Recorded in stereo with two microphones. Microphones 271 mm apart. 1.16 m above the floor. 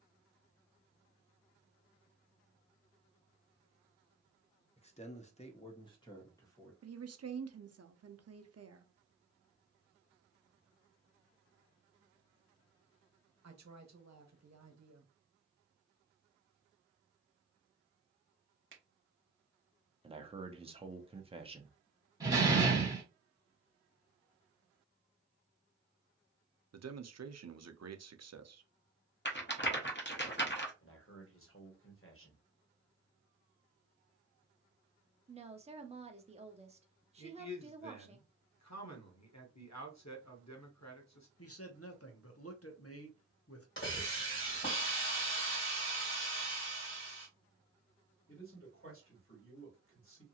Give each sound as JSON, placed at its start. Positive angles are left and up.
{"t": 4.8, "sound": "a man speaking", "side_deg": 20, "distance_m": 0.6}
{"t": 6.8, "sound": "a woman speaking", "side_deg": -65, "distance_m": 0.5}
{"t": 13.4, "sound": "a woman speaking", "side_deg": -75, "distance_m": 1.0}
{"t": 18.7, "sound": "a finger snap", "side_deg": -50, "distance_m": 0.6}
{"t": 20.0, "sound": "a man speaking", "side_deg": -20, "distance_m": 0.6}
{"t": 22.2, "sound": "a door slam", "side_deg": -15, "distance_m": 1.4}
{"t": 26.7, "sound": "a man speaking", "side_deg": -70, "distance_m": 0.5}
{"t": 29.2, "sound": "a rattle", "side_deg": 40, "distance_m": 0.7}
{"t": 30.8, "sound": "a man speaking", "side_deg": 50, "distance_m": 1.0}
{"t": 35.3, "sound": "a woman speaking", "side_deg": -25, "distance_m": 0.6}
{"t": 37.2, "sound": "a man speaking", "side_deg": 80, "distance_m": 0.8}
{"t": 41.4, "sound": "a man speaking", "side_deg": 60, "distance_m": 0.7}
{"t": 43.8, "sound": "a hiss", "side_deg": 45, "distance_m": 1.7}
{"t": 48.3, "sound": "a man speaking", "side_deg": 50, "distance_m": 1.7}